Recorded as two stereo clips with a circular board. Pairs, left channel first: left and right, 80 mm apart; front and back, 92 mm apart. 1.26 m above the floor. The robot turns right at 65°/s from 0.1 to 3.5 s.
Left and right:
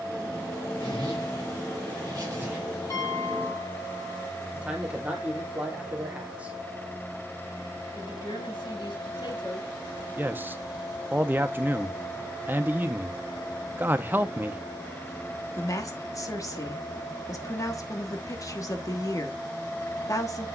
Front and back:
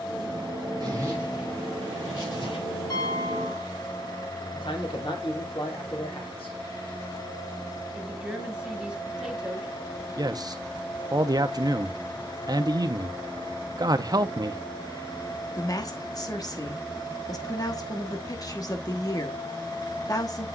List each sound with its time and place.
0.8 s a zipper: 140° right, 6.5 m; by 2.7 s 20° right, 6.5 m
2.9 s a piano: 40° left, 3.5 m; by 4.3 s 80° left, 3.5 m
4.5 s a man speaking: 15° right, 2.5 m
7.9 s a woman speaking: 100° left, 2.5 m
10.2 s a man speaking: 150° right, 0.7 m
15.6 s a woman speaking: 45° left, 1.2 m